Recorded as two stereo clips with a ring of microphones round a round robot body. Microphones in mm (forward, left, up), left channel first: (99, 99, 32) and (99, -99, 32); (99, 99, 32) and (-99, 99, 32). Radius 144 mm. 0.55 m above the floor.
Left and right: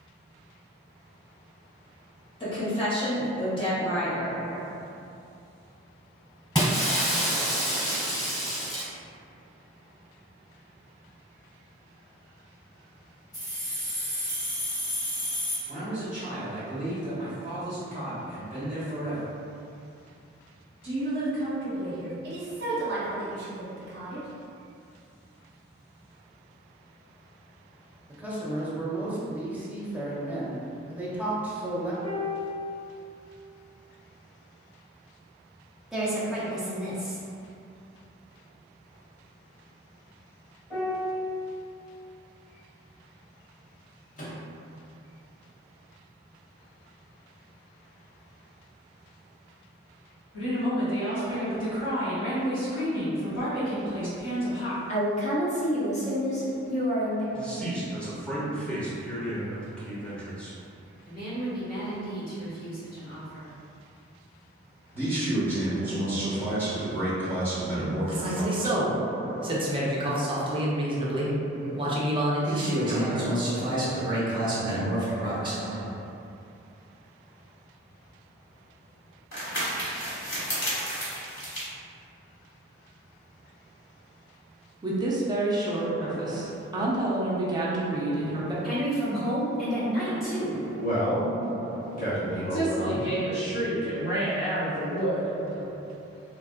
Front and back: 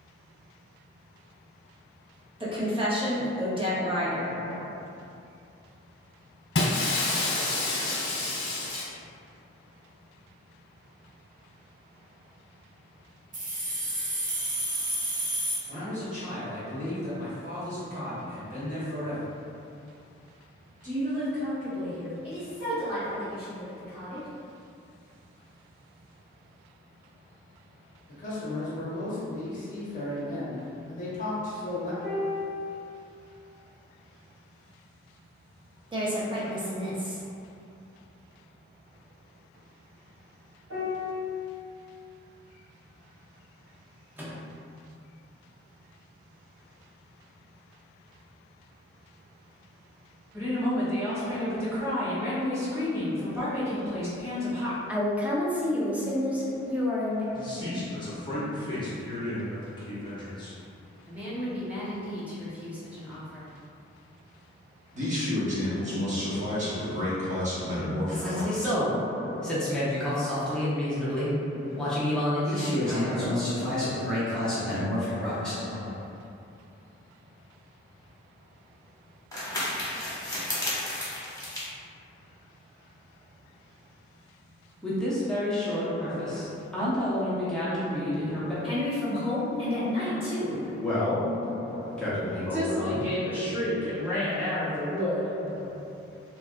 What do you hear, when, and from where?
2.4 s a woman speaking: 135° left, 0.9 m
6.5 s breaking glass: 20° left, 1.2 m
13.3 s keys jangling: 155° left, 0.8 m
15.7 s a man speaking: 170° right, 1.3 m
20.8 s a woman speaking: 145° right, 1.1 m
22.2 s a woman speaking: 95° right, 1.1 m
28.1 s a man speaking: 10° right, 0.8 m
32.0 s a piano: 105° left, 1.4 m
35.9 s a woman speaking: 175° right, 0.6 m
40.7 s a piano: 175° left, 1.3 m
44.2 s a microwave: 105° left, 0.7 m
50.3 s a woman speaking: 105° left, 1.9 m
54.9 s a woman speaking: 100° left, 0.7 m
57.4 s a man speaking: 15° left, 0.9 m
61.1 s a woman speaking: 100° left, 1.3 m
64.9 s a man speaking: 165° left, 1.1 m
68.1 s a man speaking: 80° right, 0.6 m
72.4 s a man speaking: 80° right, 0.8 m
79.3 s crumpling: 75° left, 1.3 m
84.8 s a woman speaking: 80° right, 0.6 m
88.6 s a woman speaking: straight behind, 1.2 m
90.8 s a man speaking: 85° left, 0.9 m
92.5 s a woman speaking: 100° left, 1.4 m